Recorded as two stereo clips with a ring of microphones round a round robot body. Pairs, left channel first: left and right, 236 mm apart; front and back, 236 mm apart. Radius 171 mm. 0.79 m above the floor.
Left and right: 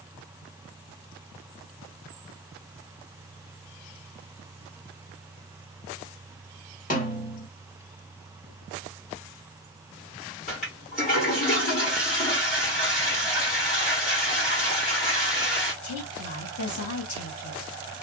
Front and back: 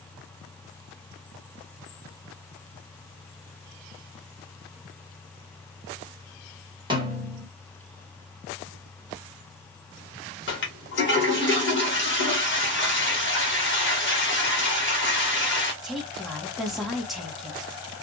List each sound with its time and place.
6.9 s a snare drum: 120° left, 1.3 m
10.5 s a toilet flushing: 30° left, 1.3 m
15.8 s a woman speaking: 90° left, 1.4 m